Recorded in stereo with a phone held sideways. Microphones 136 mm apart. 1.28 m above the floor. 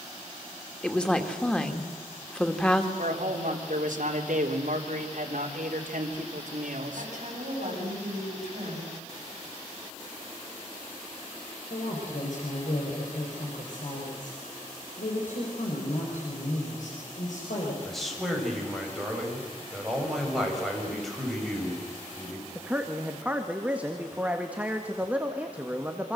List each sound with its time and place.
0.8 s a woman speaking: 5° left (ahead or behind), 2.5 m
3.0 s a man speaking: 70° right (ahead or behind), 3.5 m
7.0 s a woman speaking: 60° right (ahead or behind), 9.5 m
11.7 s a woman speaking: 70° left (ahead or behind), 5 m
17.9 s a man speaking: centre (ahead or behind), 7.5 m
22.6 s a man speaking: 10° right (ahead or behind), 1.6 m